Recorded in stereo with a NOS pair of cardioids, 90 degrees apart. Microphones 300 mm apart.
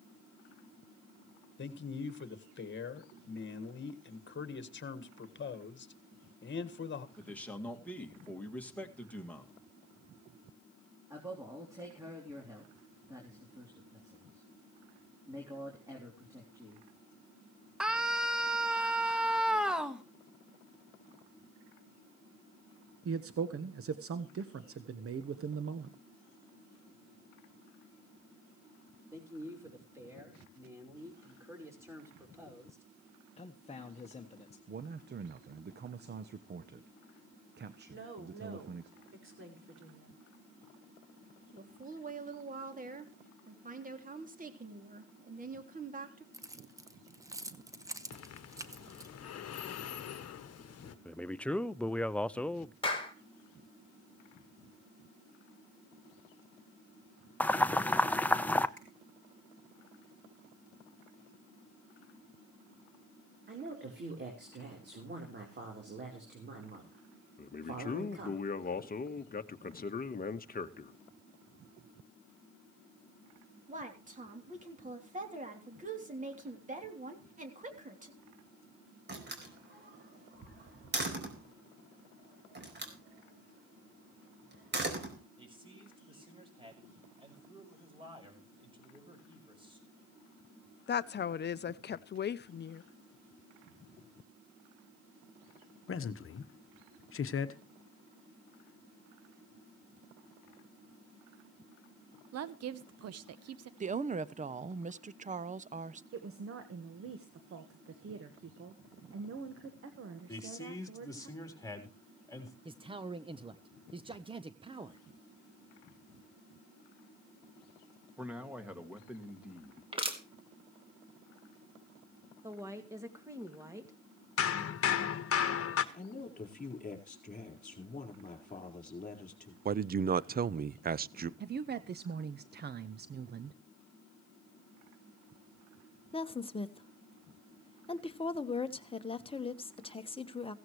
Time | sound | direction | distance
1.6 | a man speaking | 40° left | 1.8 m
7.2 | a man speaking | 5° left | 2 m
11.1 | a man speaking | 10° right | 3.5 m
17.8 | a scream | 5° right | 1.6 m
23.1 | a man speaking | 50° right | 1.2 m
29.1 | a man speaking | 10° right | 5.5 m
33.4 | a man speaking | 20° left | 1.2 m
34.7 | a man speaking | 35° right | 0.9 m
37.9 | a woman speaking | 40° right | 5.5 m
41.5 | a woman speaking | 30° right | 2.5 m
46.3 | keys jangling | 10° right | 1.1 m
48.1 | breathing | 55° left | 1.2 m
51.0 | a man speaking | 5° left | 0.6 m
52.8 | a clap | 20° left | 3.5 m
57.4 | boiling | 5° left | 0.9 m
58.8 | a finger snap | 30° right | 8.5 m
63.5 | a woman speaking | 35° right | 4 m
67.4 | a man speaking | 30° left | 1.3 m
73.7 | a woman speaking | 25° right | 3 m
79.1 | a door slam | 35° right | 4.5 m
85.4 | a man speaking | 15° right | 6 m
90.9 | a woman speaking | 35° left | 0.6 m
95.9 | a man speaking | 45° left | 1.1 m
102.3 | a woman speaking | 60° right | 0.9 m
103.8 | a woman speaking | 25° right | 0.8 m
106.1 | a woman speaking | 50° right | 1.6 m
110.3 | a man speaking | 10° left | 4 m
112.7 | a man speaking | 15° right | 0.7 m
118.2 | a man speaking | 5° right | 2 m
119.9 | crushing | 20° right | 2.5 m
122.4 | a woman speaking | 10° right | 2 m
124.4 | hammering | 50° left | 1.3 m
125.9 | a woman speaking | 25° left | 4.5 m
129.7 | a man speaking | 30° right | 0.6 m
131.4 | a woman speaking | 35° right | 0.6 m
136.1 | a woman speaking | 20° left | 1.3 m